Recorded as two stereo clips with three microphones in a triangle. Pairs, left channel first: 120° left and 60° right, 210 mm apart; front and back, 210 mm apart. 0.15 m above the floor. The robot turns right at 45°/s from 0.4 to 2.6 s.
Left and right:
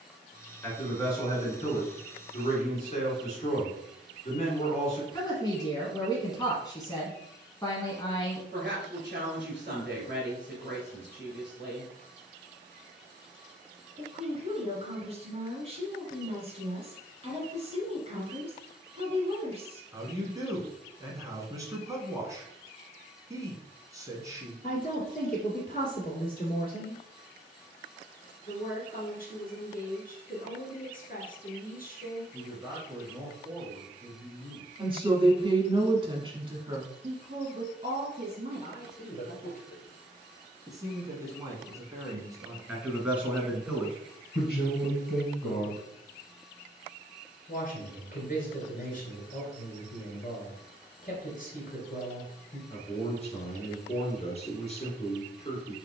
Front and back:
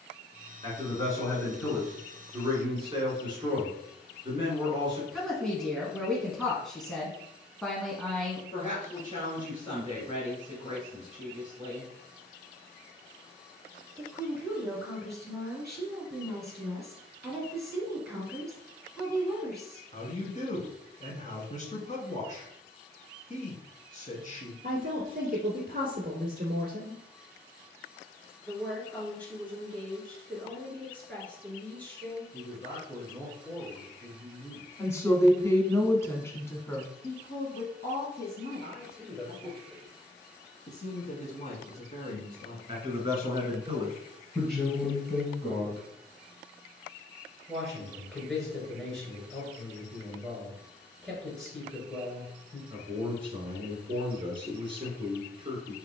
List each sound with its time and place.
0.6 s a man speaking: 45° left, 2.0 m; by 5.0 s 130° left, 2.0 m
5.1 s a woman speaking: 85° left, 1.1 m
8.5 s a woman speaking: 55° right, 2 m
14.0 s a woman speaking: 90° right, 1.5 m
19.9 s a man speaking: 5° left, 1.4 m
24.6 s a woman speaking: 150° left, 1.5 m
28.5 s a woman speaking: 80° left, 1.9 m
32.3 s a man speaking: 15° right, 1.8 m
34.8 s a woman speaking: 60° right, 1.2 m
37.0 s a woman speaking: 15° right, 1.6 m
38.6 s a man speaking: 90° left, 2 m
40.7 s a man speaking: straight ahead, 1.4 m
42.7 s a man speaking: 140° right, 1.8 m
44.4 s a man speaking: 90° left, 2.5 m
47.5 s a man speaking: 85° left, 2.5 m
52.7 s a man speaking: 140° left, 1.9 m